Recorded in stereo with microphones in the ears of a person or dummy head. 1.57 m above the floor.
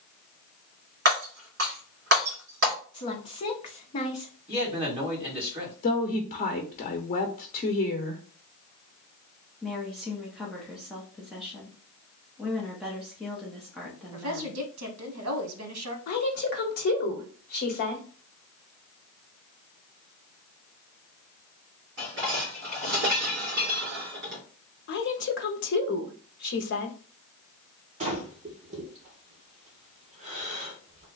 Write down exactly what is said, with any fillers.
Select six. Nice. He had been annoyed and distressed. Though he piped, I wept to hear. Mary soon recovered her self-possession. Women are better skilled in this art than Professor men. Dick Tipton had always been a sharp... Why didn't you come too? She said. Why didn't you come too? She said.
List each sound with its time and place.
1.1 s breaking glass: 55° right (ahead or behind), 1.9 m
2.9 s a woman speaking: 35° left (ahead or behind), 0.8 m
4.5 s a man speaking: 25° right (ahead or behind), 2 m
5.8 s a woman speaking: 40° left (ahead or behind), 0.6 m
9.6 s a woman speaking: centre (ahead or behind), 0.9 m
14.1 s a woman speaking: 75° right (ahead or behind), 1.0 m
16.1 s a woman speaking: 50° left (ahead or behind), 1.1 m
22.0 s dishes clattering: 55° right (ahead or behind), 1.9 m
24.9 s a woman speaking: 60° left (ahead or behind), 0.8 m
28.0 s breathing: 35° right (ahead or behind), 1.2 m